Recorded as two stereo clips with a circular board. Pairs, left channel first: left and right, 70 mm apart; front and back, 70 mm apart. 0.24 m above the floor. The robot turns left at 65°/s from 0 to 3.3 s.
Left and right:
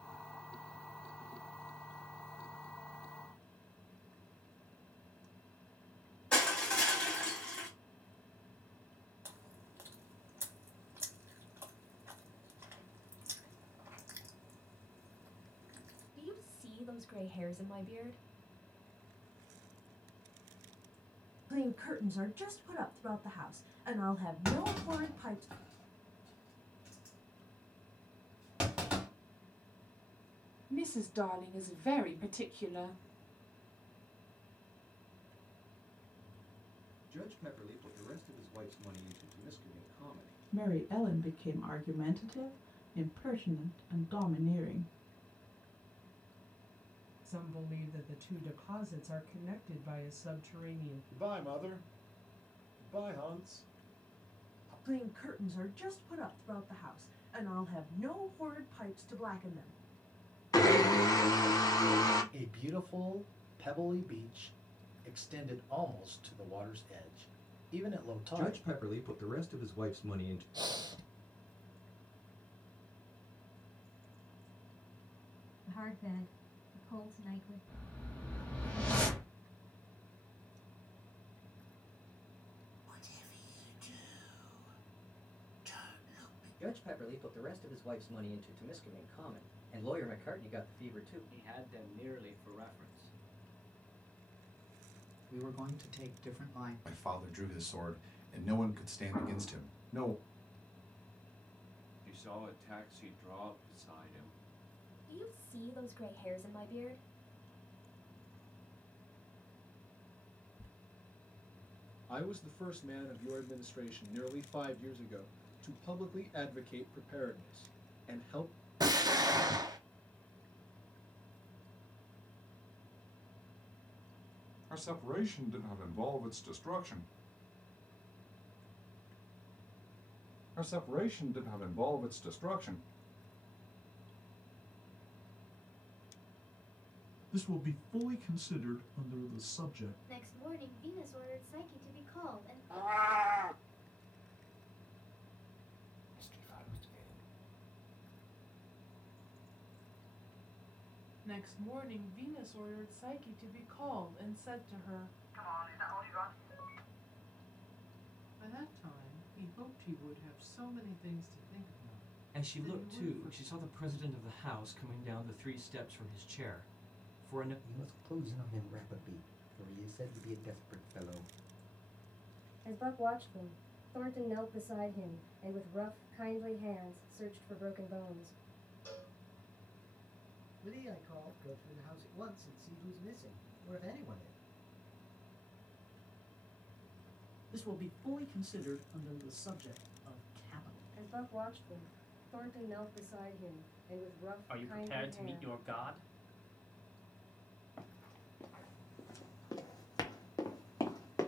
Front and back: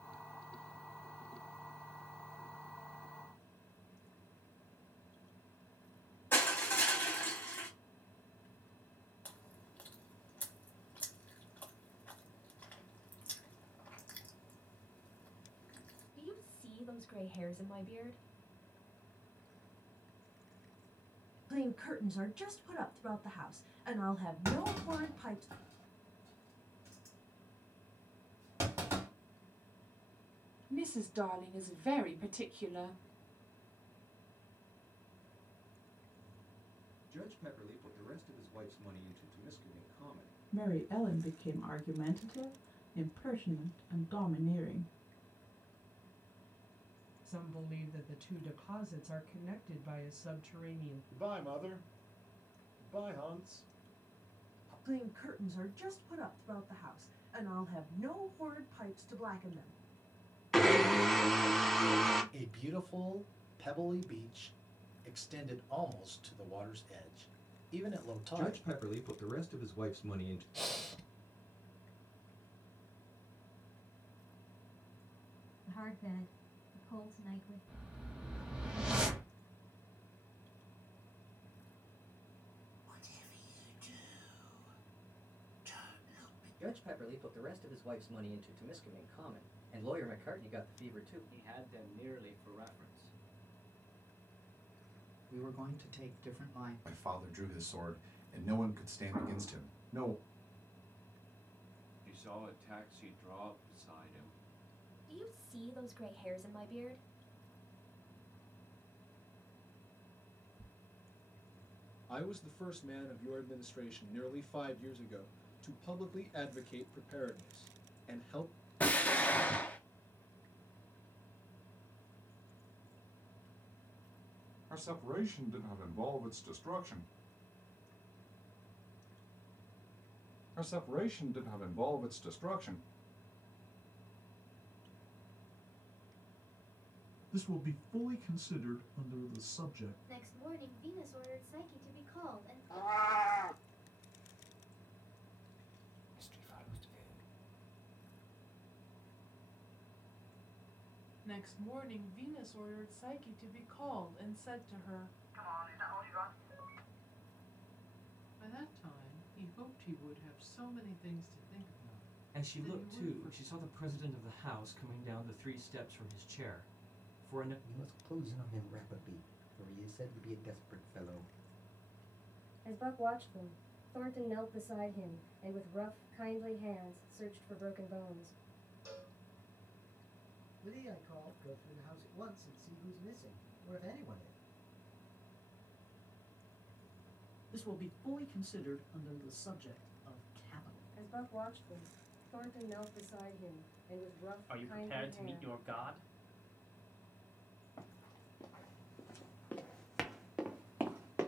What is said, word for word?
Do you see those gray hairs in my beard? Plain curtains are just put up throughout the house, and I'll have no horrid pipes. Missus Darling is very particular. Judge Pepperly put the rest of his wife's money into Temiskaming comedy. Mary Ellen became argumentative, impertinent, and domineering. Some believe that the two deposits are connected by a subterranean. Goodbye, Mother. Goodbye, Hans. Plain curtains are just put up throughout the house, and I'll have no horrid pipes to blacken them. A beautiful, pebbly beach extended almost to the water's edge, even at low tide. Judge Pepperly put the rest of his wife's money into... A hard bed. A cold night with... Whatever you do, don't look... Judge Pepperly put the rest of his wife's money into Temiskaming Common, and Lawyer McCartney got the fever too. He had them merely for reference. We were going to take different lines. My father drew his sword, and no one could stand against him. No. He saw a taxi draw up beside him. Do you see those gray hairs in my beard? I was the first man of your administration nearly five years ago to publicly advocate preparedness and help. Our separation did not involve its destruction. Our separation did not involve its destruction. This will be fully considered under the subject. Next morning, Venus ordered Psyche to be called and... Ah! Mystery files to get. Next morning, Venus ordered Psyche to be called and said to her, "Come on, is that all you got?" By that time, he hoped he would have so many things to think about. As she looked, too, she saw the president of the House coming down the three steps from his chair. For an... You must close in on him rapidly, for he is said to be a desperate fellow. As Buck watched them, Thornton knelt beside him, and with rough, kindly hands searched for broken bones. Lydia, I called. Go through the house at once and see who's missing, or if anyone is. This will be fully considered under the subject of capital. As Buck watched them, Thornton knelt beside him, and with rough, kindly hands... Are you prepared to meet your God?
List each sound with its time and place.
6.3 s crushing: 25° left, 1.8 m
9.2 s chewing: 55° right, 0.8 m
16.2 s a woman speaking: 15° right, 1.2 m
21.5 s a woman speaking: 105° right, 1.5 m
24.4 s a clunk: 160° right, 2.0 m
30.7 s a woman speaking: 135° left, 1.2 m
37.1 s a man speaking: 150° right, 2 m
40.5 s a woman speaking: 30° left, 2.0 m
47.2 s a woman speaking: 115° right, 1.3 m
51.1 s a man speaking: 150° right, 0.9 m
54.9 s a woman speaking: 165° left, 2 m
60.5 s a blender: 85° left, 0.8 m
62.3 s a man speaking: 90° right, 0.9 m
68.3 s a man speaking: 30° left, 1.8 m
70.5 s breathing: 90° right, 0.7 m
75.7 s a woman speaking: 35° left, 1.9 m
77.7 s a whoosh: 125° left, 1.2 m
82.9 s whispering: 165° right, 1.6 m
86.6 s a man speaking: 140° left, 1.1 m
91.3 s a man speaking: 155° right, 1.7 m
95.3 s a man speaking: 165° right, 1.9 m
96.8 s a man speaking: 175° right, 1.4 m
99.1 s an explosion: 160° left, 1.3 m
102.0 s a man speaking: 165° left, 1.5 m
105.1 s a woman speaking: 95° left, 1.0 m
110.6 s a squeak: 115° left, 0.7 m
112.1 s a man speaking: 55° left, 1.0 m
118.8 s an explosion: 65° right, 0.5 m
124.7 s a man speaking: straight behind, 1.3 m
130.6 s a man speaking: 60° left, 1.0 m
137.3 s a man speaking: straight behind, 2 m
140.1 s a woman speaking: 150° left, 2 m
142.7 s a cat meowing: 25° right, 0.6 m
146.2 s whispering: 95° left, 1.0 m
151.2 s a woman speaking: 55° right, 1.3 m
155.3 s a man speaking: 155° left, 2.5 m
158.4 s a woman speaking: 55° right, 1.7 m
162.3 s a man speaking: 165° right, 2.5 m
167.6 s a man speaking: 135° right, 1.1 m
172.7 s a woman speaking: 140° right, 1.3 m
178.8 s a cowbell: 145° left, 2.5 m
180.6 s a man speaking: 160° right, 2.5 m
187.5 s a man speaking: 25° right, 1.5 m
191.0 s a woman speaking: 30° right, 1.2 m
194.5 s a man speaking: 175° right, 1.0 m
197.8 s running footsteps: 15° left, 1.2 m; by 201.3 s 130° left, 1.0 m